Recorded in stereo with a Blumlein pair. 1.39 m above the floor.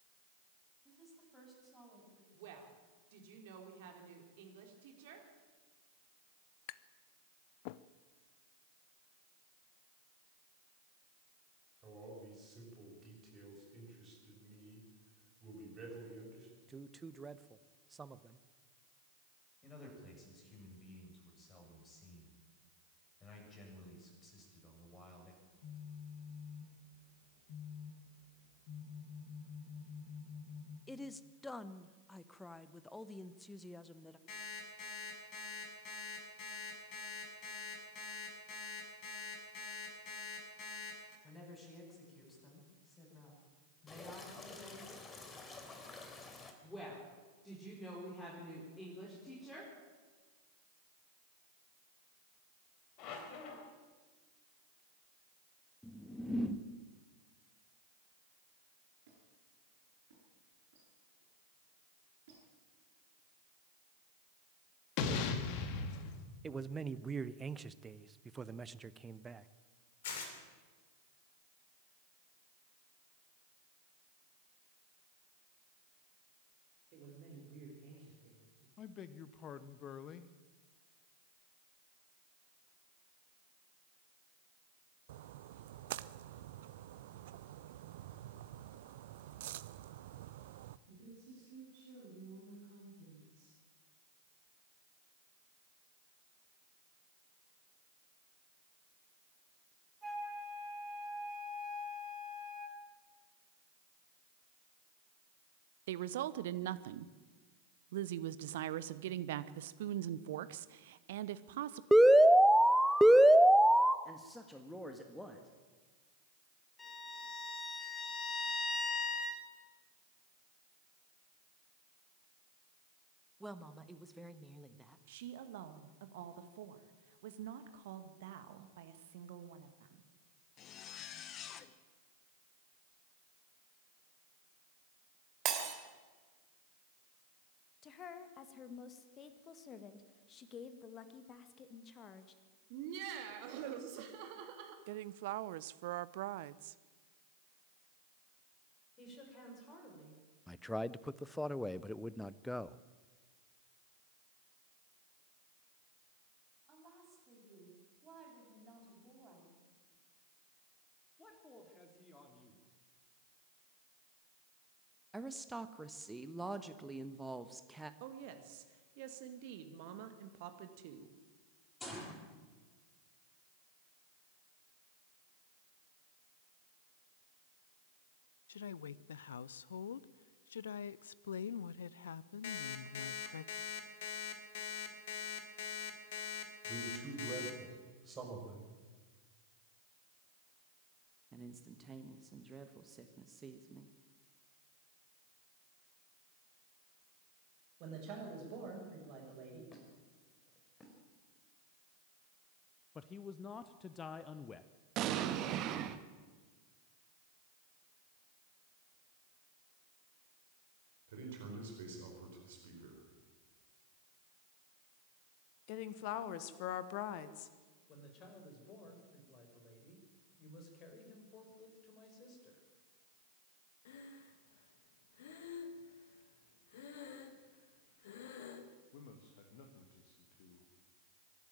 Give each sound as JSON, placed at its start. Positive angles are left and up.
{"t": 0.8, "sound": "a woman speaking", "azimuth_deg": 0, "distance_m": 8.0}
{"t": 2.3, "sound": "a woman speaking", "azimuth_deg": -55, "distance_m": 4.0}
{"t": 6.7, "sound": "tapping", "azimuth_deg": 45, "distance_m": 0.5}
{"t": 11.8, "sound": "a man speaking", "azimuth_deg": -25, "distance_m": 7.5}
{"t": 16.7, "sound": "a man speaking", "azimuth_deg": -15, "distance_m": 0.9}
{"t": 19.6, "sound": "a man speaking", "azimuth_deg": 20, "distance_m": 7.5}
{"t": 25.4, "sound": "a phone buzzing", "azimuth_deg": 45, "distance_m": 6.0}
{"t": 30.9, "sound": "a woman speaking", "azimuth_deg": 10, "distance_m": 1.1}
{"t": 34.3, "sound": "an alarm clock", "azimuth_deg": 40, "distance_m": 6.5}
{"t": 41.2, "sound": "a woman speaking", "azimuth_deg": 15, "distance_m": 10.0}
{"t": 43.9, "sound": "dripping", "azimuth_deg": 20, "distance_m": 3.0}
{"t": 46.6, "sound": "a woman speaking", "azimuth_deg": 5, "distance_m": 5.0}
{"t": 53.0, "sound": "a squeak", "azimuth_deg": 40, "distance_m": 3.0}
{"t": 55.8, "sound": "a whoosh", "azimuth_deg": 5, "distance_m": 1.5}
{"t": 59.1, "sound": "a squeak", "azimuth_deg": -60, "distance_m": 9.0}
{"t": 65.0, "sound": "an explosion", "azimuth_deg": 45, "distance_m": 1.7}
{"t": 66.4, "sound": "a man speaking", "azimuth_deg": -15, "distance_m": 0.9}
{"t": 70.0, "sound": "tearing paper", "azimuth_deg": 55, "distance_m": 3.5}
{"t": 76.9, "sound": "a man speaking", "azimuth_deg": -40, "distance_m": 4.5}
{"t": 78.8, "sound": "a man speaking", "azimuth_deg": 30, "distance_m": 1.0}
{"t": 85.1, "sound": "a splash", "azimuth_deg": -55, "distance_m": 0.6}
{"t": 90.9, "sound": "a woman speaking", "azimuth_deg": -65, "distance_m": 8.5}
{"t": 100.0, "sound": "a flute", "azimuth_deg": -15, "distance_m": 6.0}
{"t": 105.9, "sound": "a woman speaking", "azimuth_deg": -55, "distance_m": 0.9}
{"t": 111.9, "sound": "an alarm", "azimuth_deg": 0, "distance_m": 0.8}
{"t": 114.0, "sound": "a man speaking", "azimuth_deg": 5, "distance_m": 1.7}
{"t": 116.8, "sound": "a violin", "azimuth_deg": 15, "distance_m": 3.5}
{"t": 123.4, "sound": "a woman speaking", "azimuth_deg": -5, "distance_m": 1.3}
{"t": 125.1, "sound": "a woman speaking", "azimuth_deg": -55, "distance_m": 1.8}
{"t": 130.6, "sound": "a zipper", "azimuth_deg": 30, "distance_m": 1.1}
{"t": 135.4, "sound": "breaking glass", "azimuth_deg": -30, "distance_m": 3.0}
{"t": 137.8, "sound": "a woman speaking", "azimuth_deg": 30, "distance_m": 1.9}
{"t": 142.7, "sound": "laughter", "azimuth_deg": -45, "distance_m": 3.0}
{"t": 144.9, "sound": "a woman speaking", "azimuth_deg": -55, "distance_m": 0.6}
{"t": 149.0, "sound": "a woman speaking", "azimuth_deg": 25, "distance_m": 6.5}
{"t": 150.5, "sound": "a man speaking", "azimuth_deg": 5, "distance_m": 0.7}
{"t": 156.7, "sound": "a woman speaking", "azimuth_deg": -20, "distance_m": 7.5}
{"t": 161.2, "sound": "a man speaking", "azimuth_deg": 15, "distance_m": 3.0}
{"t": 165.1, "sound": "a woman speaking", "azimuth_deg": -5, "distance_m": 1.0}
{"t": 168.0, "sound": "a woman speaking", "azimuth_deg": -50, "distance_m": 2.0}
{"t": 171.8, "sound": "a gunshot", "azimuth_deg": 15, "distance_m": 9.5}
{"t": 178.5, "sound": "a woman speaking", "azimuth_deg": 65, "distance_m": 0.5}
{"t": 182.4, "sound": "an alarm clock", "azimuth_deg": 55, "distance_m": 2.0}
{"t": 186.7, "sound": "a man speaking", "azimuth_deg": -20, "distance_m": 6.0}
{"t": 191.3, "sound": "a man speaking", "azimuth_deg": -15, "distance_m": 1.5}
{"t": 197.8, "sound": "a man speaking", "azimuth_deg": -40, "distance_m": 7.5}
{"t": 199.7, "sound": "a squeak", "azimuth_deg": 15, "distance_m": 5.0}
{"t": 202.9, "sound": "a man speaking", "azimuth_deg": 20, "distance_m": 0.7}
{"t": 205.0, "sound": "an explosion", "azimuth_deg": -35, "distance_m": 1.3}
{"t": 211.1, "sound": "a man speaking", "azimuth_deg": -60, "distance_m": 5.0}
{"t": 215.7, "sound": "a woman speaking", "azimuth_deg": 45, "distance_m": 1.3}
{"t": 217.9, "sound": "a man speaking", "azimuth_deg": 30, "distance_m": 5.0}
{"t": 223.8, "sound": "breathing", "azimuth_deg": 55, "distance_m": 1.6}
{"t": 228.9, "sound": "a man speaking", "azimuth_deg": 50, "distance_m": 2.0}